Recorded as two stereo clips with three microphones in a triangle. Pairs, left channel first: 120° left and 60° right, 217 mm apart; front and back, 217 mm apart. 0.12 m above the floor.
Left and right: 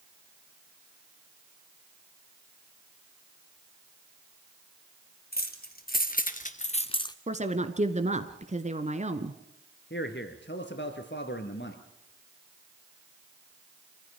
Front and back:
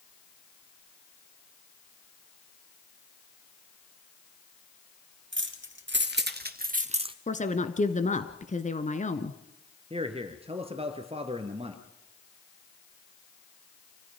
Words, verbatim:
Of course, I would not give them up because they were my own. Here, here, tell us about your father and the money.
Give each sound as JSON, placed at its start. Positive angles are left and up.
{"t": 5.3, "sound": "keys jangling", "azimuth_deg": 160, "distance_m": 1.9}
{"t": 7.3, "sound": "a woman speaking", "azimuth_deg": -30, "distance_m": 1.4}
{"t": 9.9, "sound": "a man speaking", "azimuth_deg": 120, "distance_m": 2.5}